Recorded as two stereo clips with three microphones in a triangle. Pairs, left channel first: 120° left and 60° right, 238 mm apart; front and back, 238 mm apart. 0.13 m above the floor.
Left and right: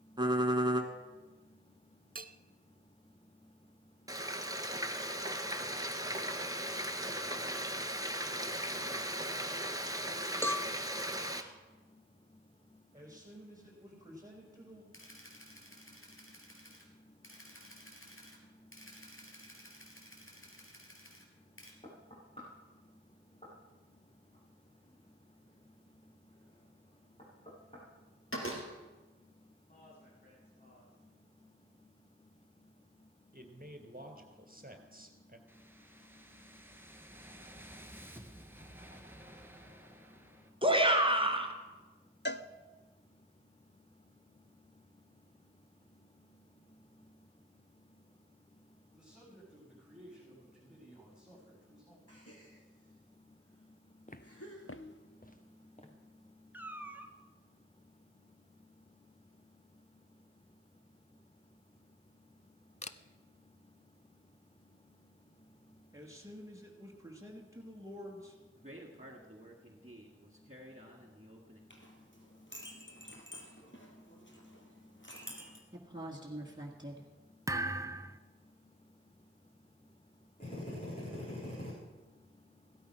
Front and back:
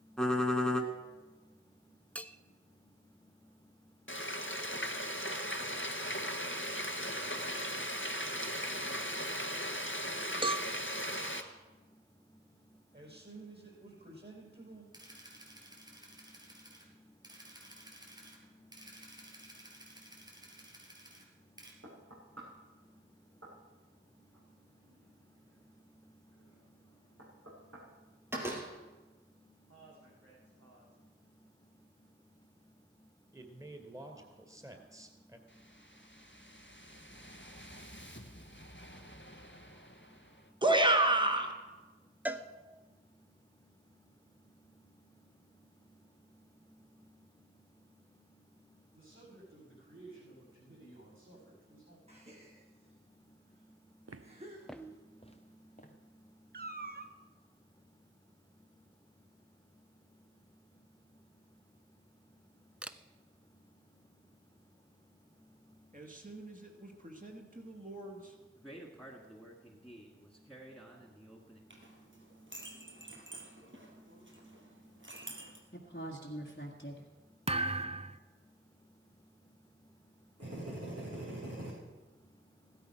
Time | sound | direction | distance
0.2 | typing on a keyboard | 80° right | 1.3 m
2.1 | a bell | 80° right | 0.5 m
4.1 | frying | 15° left | 1.2 m
10.4 | a cowbell | straight behind | 0.5 m
12.9 | a man speaking | 135° right | 6 m
14.9 | a camera shutter | 110° left | 3 m
21.8 | knocking | 175° right | 6.5 m
28.3 | a door slam | 100° left | 2.5 m
29.7 | a man speaking | 170° left | 9 m
33.3 | a man speaking | 105° right | 2 m
35.5 | a whoosh | 20° left | 1.3 m
40.6 | a shout | 120° right | 1.6 m
42.2 | a cowbell | 100° left | 0.6 m
48.9 | a man speaking | 145° right | 9 m
52.1 | a gasp | 115° left | 3 m
54.1 | footsteps | 175° left | 0.7 m
56.5 | a cat meowing | 140° right | 0.9 m
62.8 | a camera shutter | 100° left | 0.6 m
65.9 | a man speaking | 135° right | 2.5 m
68.6 | a man speaking | 85° right | 1.8 m
71.7 | a clink | 150° left | 2.5 m
75.7 | a woman speaking | 5° left | 1.8 m
77.5 | a thud | 130° right | 0.6 m
80.4 | a drill | 175° left | 10 m